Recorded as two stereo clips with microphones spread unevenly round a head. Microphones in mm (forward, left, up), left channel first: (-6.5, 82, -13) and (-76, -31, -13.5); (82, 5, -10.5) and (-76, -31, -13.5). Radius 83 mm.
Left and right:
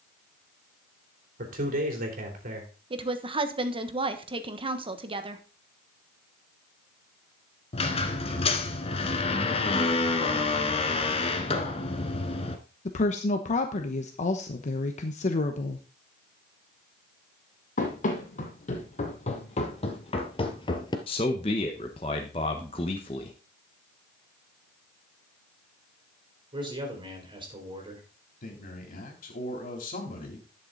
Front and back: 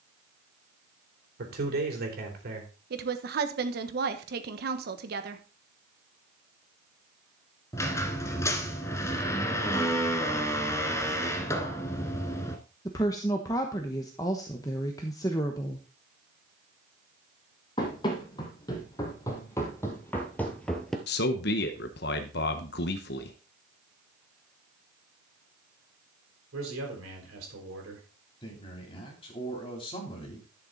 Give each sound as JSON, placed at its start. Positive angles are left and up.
{"t": 1.4, "sound": "a man speaking", "azimuth_deg": -135, "distance_m": 3.5}
{"t": 2.9, "sound": "a woman speaking", "azimuth_deg": -165, "distance_m": 1.2}
{"t": 7.7, "sound": "a squeak", "azimuth_deg": 80, "distance_m": 1.5}
{"t": 12.8, "sound": "a woman speaking", "azimuth_deg": 85, "distance_m": 1.0}
{"t": 17.8, "sound": "running footsteps", "azimuth_deg": 75, "distance_m": 3.0}
{"t": 21.1, "sound": "a man speaking", "azimuth_deg": 0, "distance_m": 1.0}
{"t": 26.5, "sound": "a man speaking", "azimuth_deg": -175, "distance_m": 5.0}
{"t": 28.4, "sound": "a man speaking", "azimuth_deg": 75, "distance_m": 3.0}